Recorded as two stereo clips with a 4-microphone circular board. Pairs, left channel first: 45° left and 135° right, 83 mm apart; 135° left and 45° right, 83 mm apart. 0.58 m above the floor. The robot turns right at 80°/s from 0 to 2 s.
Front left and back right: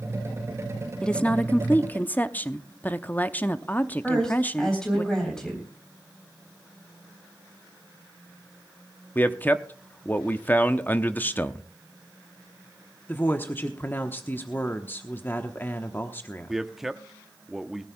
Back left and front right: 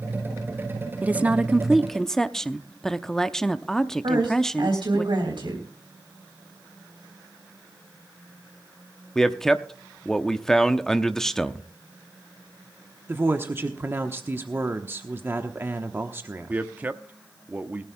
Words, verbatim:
It is not a complete conception, but a collection of object First, impressions. As to gratitude. We have kept what we found under the stone. The voice which had pronounced these words was that of Anne of Austria. We have kept what we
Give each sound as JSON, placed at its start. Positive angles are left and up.
{"t": 1.0, "sound": "a woman speaking", "azimuth_deg": -20, "distance_m": 0.6}
{"t": 4.0, "sound": "a woman speaking", "azimuth_deg": -40, "distance_m": 3.5}
{"t": 9.2, "sound": "a man speaking", "azimuth_deg": 60, "distance_m": 0.7}
{"t": 13.1, "sound": "a woman speaking", "azimuth_deg": 0, "distance_m": 1.0}
{"t": 16.5, "sound": "a man speaking", "azimuth_deg": -55, "distance_m": 0.7}